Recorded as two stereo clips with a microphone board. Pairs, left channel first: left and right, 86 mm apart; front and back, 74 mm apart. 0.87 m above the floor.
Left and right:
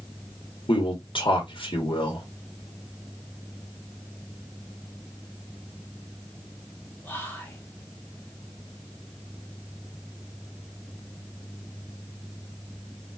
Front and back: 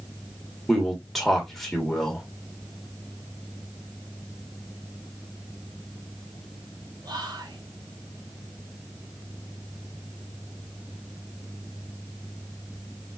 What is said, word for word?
We will talk, if you will. Why?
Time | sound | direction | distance
0.7 | a man speaking | 90° left | 2.0 m
7.0 | whispering | 155° left | 2 m